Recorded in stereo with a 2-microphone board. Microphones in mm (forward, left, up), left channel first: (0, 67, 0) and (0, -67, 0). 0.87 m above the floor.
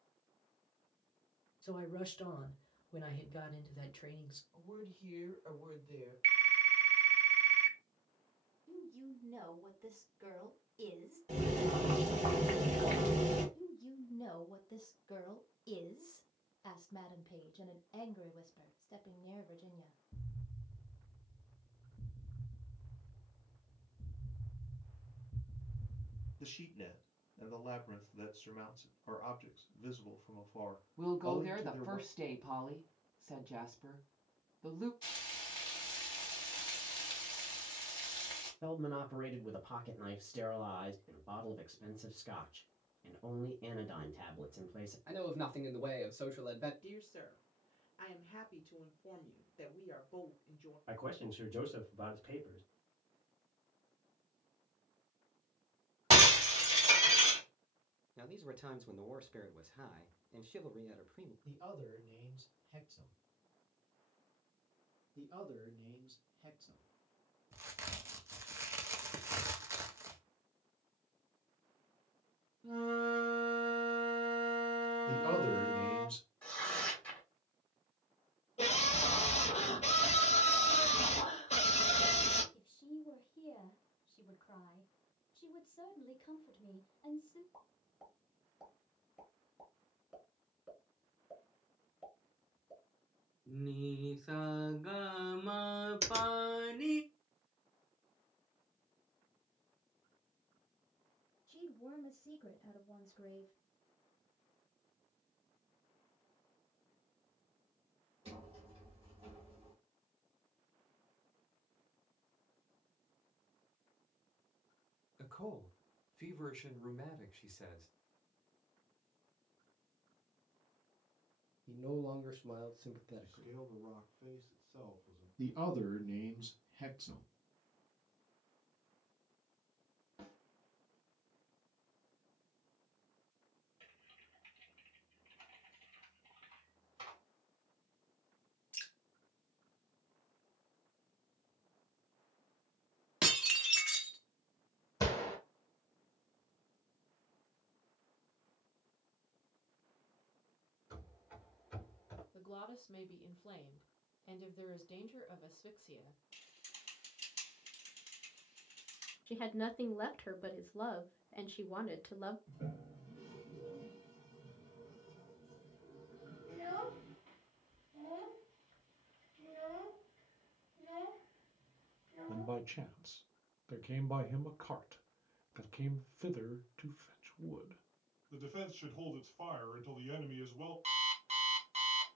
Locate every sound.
1.6 s a man speaking: 35° left (ahead or behind), 0.7 m
4.5 s a woman speaking: 40° right (ahead or behind), 1.8 m
6.2 s a phone ringing: 50° right (ahead or behind), 0.6 m
8.7 s a woman speaking: 20° right (ahead or behind), 1.4 m
11.3 s boiling: 60° right (ahead or behind), 1.3 m
13.6 s a woman speaking: 30° left (ahead or behind), 0.9 m
20.1 s an explosion: 20° left (ahead or behind), 1.0 m
26.4 s a man speaking: 45° left (ahead or behind), 0.8 m
31.0 s a woman speaking: 15° right (ahead or behind), 0.7 m
35.0 s frying: 35° left (ahead or behind), 1.0 m
38.6 s a man speaking: 15° right (ahead or behind), 0.8 m
45.1 s a man speaking: 20° right (ahead or behind), 1.0 m
46.8 s a woman speaking: 45° left (ahead or behind), 0.6 m
50.9 s a man speaking: 55° right (ahead or behind), 1.2 m
56.1 s breaking glass: 50° right (ahead or behind), 1.7 m
58.2 s a man speaking: 10° right (ahead or behind), 0.6 m
61.4 s a man speaking: 45° right (ahead or behind), 1.8 m
65.2 s a man speaking: 40° right (ahead or behind), 1.0 m
67.5 s a crack: 20° right (ahead or behind), 0.5 m
72.6 s a flute: 40° right (ahead or behind), 0.7 m
75.1 s a man speaking: 5° left (ahead or behind), 1.4 m
76.4 s tearing paper: 10° left (ahead or behind), 1.2 m
78.6 s a scream: 50° left (ahead or behind), 0.7 m
82.5 s a woman speaking: 35° left (ahead or behind), 0.9 m
87.5 s a pop: 5° right (ahead or behind), 1.0 m
93.5 s singing: 5° right (ahead or behind), 0.7 m
96.0 s a finger snap: 55° right (ahead or behind), 0.7 m
101.5 s a woman speaking: 25° left (ahead or behind), 1.0 m
108.2 s a sliding door: 45° right (ahead or behind), 1.4 m
115.2 s a man speaking: 5° left (ahead or behind), 0.9 m
121.7 s a man speaking: 30° right (ahead or behind), 0.8 m
123.2 s a man speaking: 45° right (ahead or behind), 1.4 m
125.4 s a man speaking: 30° right (ahead or behind), 0.8 m
130.2 s a snare drum: 35° right (ahead or behind), 1.8 m
133.8 s typing on a keyboard: 40° right (ahead or behind), 1.9 m
138.7 s dripping: 15° left (ahead or behind), 0.7 m
143.2 s dishes clattering: 5° right (ahead or behind), 0.9 m
145.0 s a gunshot: 25° left (ahead or behind), 1.0 m
150.9 s running footsteps: 30° right (ahead or behind), 0.9 m; by 152.2 s 25° left (ahead or behind), 0.9 m
152.3 s a woman speaking: 40° left (ahead or behind), 0.7 m
156.3 s typing on a keyboard: 55° right (ahead or behind), 1.7 m
159.3 s a woman speaking: 15° left (ahead or behind), 0.5 m
162.5 s a toilet flushing: 25° right (ahead or behind), 1.3 m
166.5 s a child speaking: 75° right (ahead or behind), 1.3 m
172.3 s a man speaking: 20° right (ahead or behind), 0.7 m
178.3 s a man speaking: 55° right (ahead or behind), 1.6 m
180.8 s an alarm clock: 55° right (ahead or behind), 1.0 m